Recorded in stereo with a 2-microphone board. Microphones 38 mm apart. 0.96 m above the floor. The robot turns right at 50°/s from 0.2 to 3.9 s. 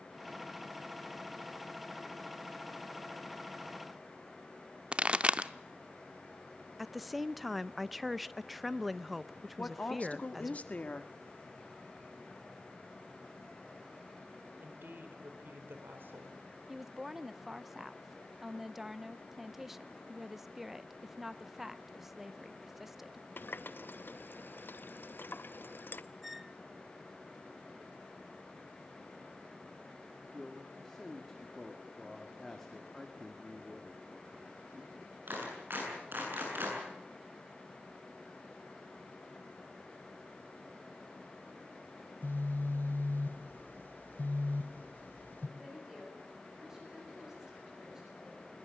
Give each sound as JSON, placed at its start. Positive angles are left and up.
{"t": 4.9, "sound": "a pop", "side_deg": -30, "distance_m": 0.6}
{"t": 6.8, "sound": "a woman speaking", "side_deg": 0, "distance_m": 0.6}
{"t": 9.6, "sound": "a woman speaking", "side_deg": 40, "distance_m": 1.6}
{"t": 14.6, "sound": "a woman speaking", "side_deg": -65, "distance_m": 3.5}
{"t": 16.7, "sound": "a woman speaking", "side_deg": -10, "distance_m": 0.6}
{"t": 23.4, "sound": "a running tap", "side_deg": 60, "distance_m": 0.7}
{"t": 26.2, "sound": "a squeak", "side_deg": -5, "distance_m": 0.7}
{"t": 30.2, "sound": "a man speaking", "side_deg": 10, "distance_m": 1.8}
{"t": 35.3, "sound": "a clap", "side_deg": -60, "distance_m": 7.5}
{"t": 42.2, "sound": "a phone buzzing", "side_deg": 60, "distance_m": 1.5}
{"t": 45.6, "sound": "a woman speaking", "side_deg": -15, "distance_m": 9.0}